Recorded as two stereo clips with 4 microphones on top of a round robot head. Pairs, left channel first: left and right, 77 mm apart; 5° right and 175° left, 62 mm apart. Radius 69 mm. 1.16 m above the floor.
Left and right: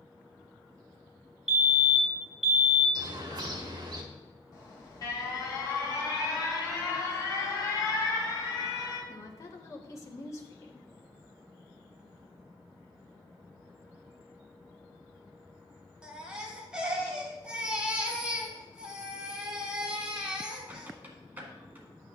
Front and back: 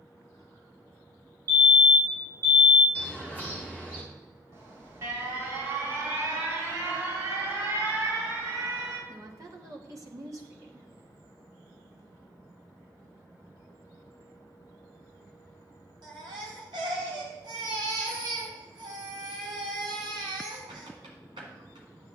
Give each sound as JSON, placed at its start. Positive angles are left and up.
{"t": 1.5, "sound": "a fire alarm", "azimuth_deg": -175, "distance_m": 2.5}
{"t": 3.0, "sound": "a bird", "azimuth_deg": -120, "distance_m": 2.0}
{"t": 4.5, "sound": "an alarm", "azimuth_deg": 135, "distance_m": 4.5}
{"t": 9.1, "sound": "a woman speaking", "azimuth_deg": 140, "distance_m": 1.9}
{"t": 16.0, "sound": "a baby crying", "azimuth_deg": -170, "distance_m": 1.7}
{"t": 20.7, "sound": "a squeak", "azimuth_deg": -155, "distance_m": 1.9}